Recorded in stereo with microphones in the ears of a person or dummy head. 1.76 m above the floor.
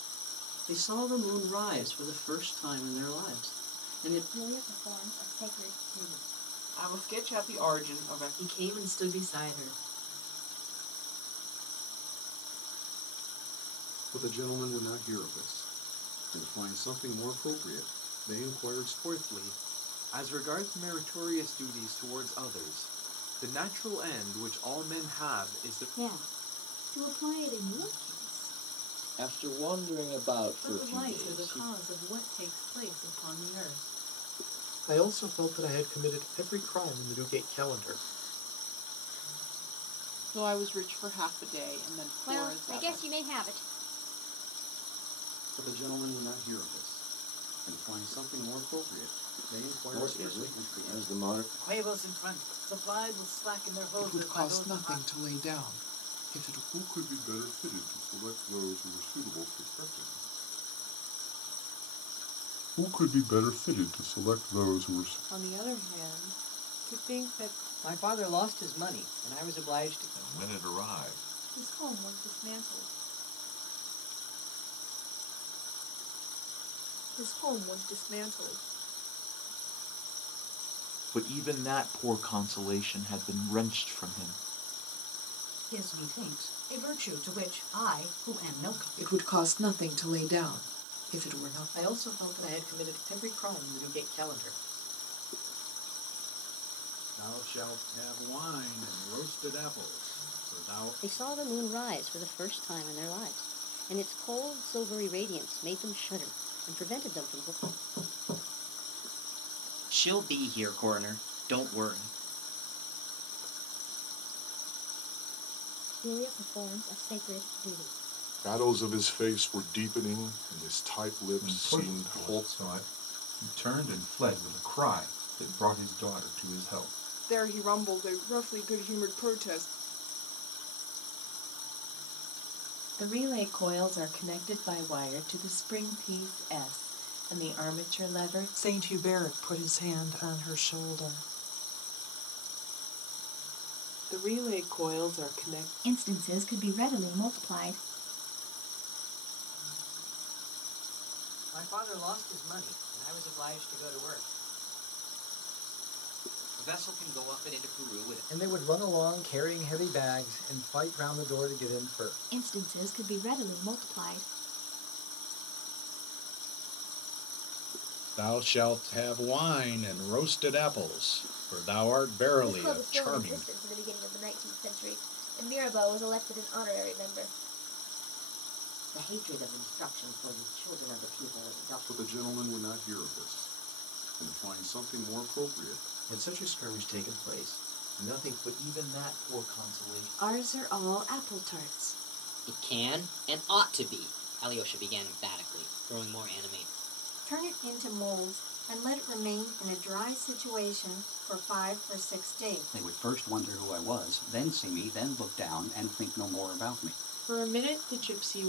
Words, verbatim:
They saw the moon rise for the first time in their lives. And it really performed a sacred duty. I will sketch out the origin of it. He came and stood beside her. But the gentlemen would not hear of this. And to find something more appropriate, they inquired. Fourthly, as regards meritorious duties towards others, the natural end which all men have is the... Yeah, to apply it in your case. After wandering about for a few days... But the light is the cause of what takes place upon the earth. I also felt that I had committed every crime in the Newgate calendar. Though I was rich for half a day, and then four Well, I guess you may have it. But the gentlemen would not hear of this. And to find something more appropriate, they inquired as the monarch. Quabos in front, supplied will slacken their hoses. It would cost nothing to lay down. If it who could be better fitted to select those who were suitable for prepping? Who could be better fitted to select those who were... On the other hand, to think that... My father lost his money, and I was obliged to... And when it arrived... His home was dismantled. His home was dismantled. But even that poor consolation had been wrenched from him. Is, methinks, a virtue to which I, who am no... It would cost nothing to lay down. If it were not, I also felt that I had committed every crime in the Newgate calendar. Thou shalt have wine and roasted apples, for thou... They saw the moon rise for the first time in their lives, and its cold, silvery radiance made them shudder and prevented them from... She'll be here, Coroner. Don't worry. Julia performs a sacred duty. Shadows of his face were deepening, and his tight lips seemed whole. Saw it. He turned and fled with a cry that brought his daughter to his help. There he rumbled a roughly good-humored protest. The relay coils are connected by wire to the spring piece S, and the armature lever. Saint Hubert put his hand on her shoulder. The relay coils are connected. Instances could be readily multiplied. My father lost his money, and I was obliged to go to work. The vessel can go up and into Peru with it. And they would run along carrying heavy bags and fight round the door to get in first. Instances could be readily multiplied. Thou shalt have wine and roasted apples, for thou art verily a charming... This club was still in existence in the beginning of the nineteenth century, and Mirabeau was elected an honorary member. The hatred of instruction for the children of the people is adopted. But the gentlemen would not hear of this, and to find something more appropriate. Had such a skirmish taken place, nothing but even that poor consolation. Ours are all apple tarts. It can and ought to be, Alyosha began emphatically, growing more animated. Turn it into molds and let it remain in a dry situation for five or six days. They would first wonder who I was, then see me, then look down and think no more about me. For a minute, the gypsy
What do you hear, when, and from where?
0.7 s a woman speaking: 75° right (ahead or behind), 1.4 m
4.3 s a woman speaking: 65° right (ahead or behind), 1.4 m
6.8 s a woman speaking: 55° right (ahead or behind), 1.2 m
8.4 s a woman speaking: 65° right (ahead or behind), 2 m
14.1 s a man speaking: 50° right (ahead or behind), 2 m
19.0 s a man speaking: 15° right (ahead or behind), 0.5 m
26.0 s a woman speaking: 20° right (ahead or behind), 1.1 m
29.2 s a man speaking: 30° right (ahead or behind), 0.7 m
30.6 s a woman speaking: 60° right (ahead or behind), 1.2 m
34.9 s a man speaking: 60° left (ahead or behind), 0.6 m
40.3 s a woman speaking: 20° right (ahead or behind), 0.7 m
42.3 s a woman speaking: 10° right (ahead or behind), 0.5 m
45.6 s a man speaking: 65° right (ahead or behind), 1.3 m
49.9 s a man speaking: 15° right (ahead or behind), 0.7 m
51.5 s a man speaking: 75° right (ahead or behind), 1.6 m
54.0 s a woman speaking: 55° left (ahead or behind), 0.7 m
56.7 s a man speaking: 50° right (ahead or behind), 0.8 m
62.8 s a man speaking: 85° left, 0.5 m
65.3 s a woman speaking: 40° right (ahead or behind), 1.4 m
67.8 s a man speaking: 30° left (ahead or behind), 0.8 m
70.2 s a man speaking: 45° left (ahead or behind), 1.1 m
71.5 s a woman speaking: 70° right (ahead or behind), 1.1 m
77.2 s a woman speaking: 55° left (ahead or behind), 0.6 m
81.1 s a man speaking: centre (ahead or behind), 0.6 m
85.7 s a woman speaking: 50° right (ahead or behind), 1.5 m
89.0 s a woman speaking: 60° right (ahead or behind), 0.9 m
91.7 s a man speaking: 80° right, 1.4 m
97.2 s a man speaking: 85° right, 0.8 m
101.0 s a woman speaking: 15° left (ahead or behind), 0.5 m
107.6 s knocking: 70° right (ahead or behind), 1.9 m
109.9 s a man speaking: 60° right (ahead or behind), 0.9 m
116.0 s a woman speaking: 25° left (ahead or behind), 0.5 m
118.4 s a man speaking: 5° left (ahead or behind), 0.6 m
121.4 s a man speaking: 30° right (ahead or behind), 1.0 m
127.3 s a woman speaking: 50° left (ahead or behind), 0.6 m
133.0 s a woman speaking: 65° right (ahead or behind), 1.3 m
138.6 s a woman speaking: 70° left (ahead or behind), 0.7 m
144.1 s a woman speaking: 10° right (ahead or behind), 0.8 m
145.8 s a woman speaking: 45° right (ahead or behind), 1.7 m
151.5 s a man speaking: 65° right (ahead or behind), 2 m
156.6 s a man speaking: 70° right (ahead or behind), 1.6 m
158.3 s a man speaking: 65° left (ahead or behind), 0.8 m
162.3 s a woman speaking: 65° right (ahead or behind), 0.8 m
168.2 s a man speaking: 35° left (ahead or behind), 0.5 m
172.4 s a woman speaking: 75° right (ahead or behind), 1.1 m
178.9 s a woman speaking: 70° right (ahead or behind), 1.3 m
181.9 s a man speaking: 55° right (ahead or behind), 1.3 m
186.1 s a man speaking: 80° right, 1.8 m
188.4 s a man speaking: 55° right (ahead or behind), 1.7 m
190.2 s a woman speaking: 50° right (ahead or behind), 1.3 m
192.5 s a man speaking: 30° right (ahead or behind), 0.9 m
197.3 s a woman speaking: 70° right (ahead or behind), 1.6 m
202.7 s a man speaking: 5° left (ahead or behind), 0.8 m
207.3 s a woman speaking: 75° right (ahead or behind), 1.4 m